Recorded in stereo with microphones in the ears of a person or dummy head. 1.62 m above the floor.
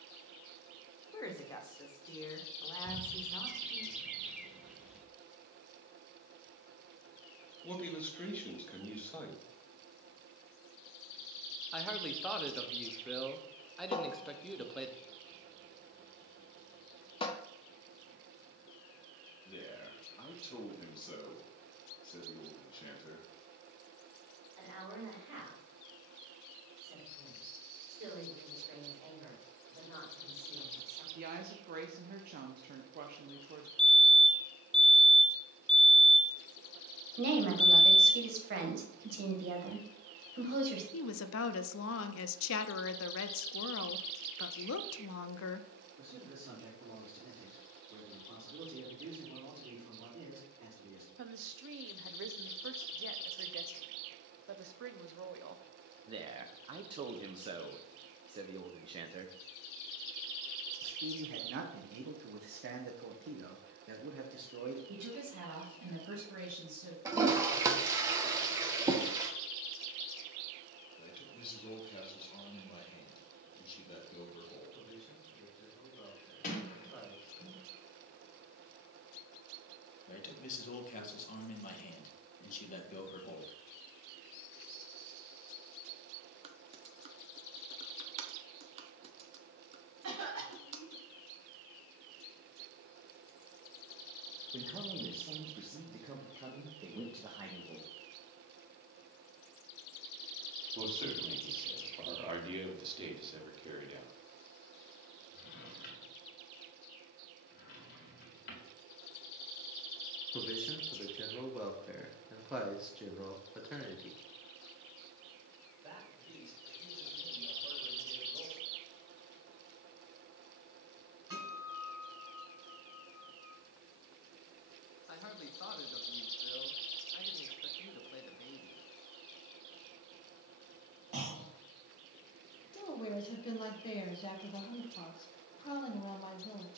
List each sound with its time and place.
1.1 s a woman speaking: 20° left (ahead or behind), 1.1 m
2.9 s a bird: 5° right (ahead or behind), 0.6 m
7.6 s a man speaking: 10° left (ahead or behind), 1.5 m
11.7 s a man speaking: centre (ahead or behind), 0.7 m
13.9 s a cupboard door: 30° left (ahead or behind), 0.5 m
19.4 s a man speaking: 25° left (ahead or behind), 1.9 m
24.6 s a woman speaking: 65° right (ahead or behind), 3.5 m
31.1 s a woman speaking: 45° right (ahead or behind), 0.6 m
33.8 s a fire alarm: 5° left (ahead or behind), 1.1 m
37.2 s a woman speaking: 55° right (ahead or behind), 1.6 m
40.9 s a woman speaking: 75° left (ahead or behind), 0.6 m
46.0 s a man speaking: 50° right (ahead or behind), 3 m
51.2 s a woman speaking: 65° right (ahead or behind), 0.7 m
56.1 s a man speaking: 30° right (ahead or behind), 0.6 m
60.8 s a man speaking: 65° right (ahead or behind), 0.9 m
64.9 s a woman speaking: 85° right, 2.5 m
67.0 s a toilet flushing: 15° right (ahead or behind), 0.9 m
71.0 s a man speaking: 30° left (ahead or behind), 1.8 m
74.7 s a man speaking: 5° left (ahead or behind), 1.5 m
76.4 s a sliding door: 40° left (ahead or behind), 1.7 m
80.1 s a man speaking: 40° left (ahead or behind), 1.2 m
86.4 s typing on a keyboard: 35° right (ahead or behind), 0.7 m
90.0 s a cough: 85° right, 2 m
94.5 s a man speaking: 15° right (ahead or behind), 0.9 m
100.8 s a man speaking: 30° right (ahead or behind), 1.3 m
105.3 s a drawer: 55° left (ahead or behind), 2.0 m
110.3 s a man speaking: 5° right (ahead or behind), 1.0 m
115.8 s a man speaking: 25° right (ahead or behind), 2.5 m
121.3 s a guitar: 20° right (ahead or behind), 3 m
125.1 s a man speaking: 70° left (ahead or behind), 0.8 m
131.1 s a clunk: 45° right (ahead or behind), 2.5 m
132.7 s a woman speaking: 25° left (ahead or behind), 1.2 m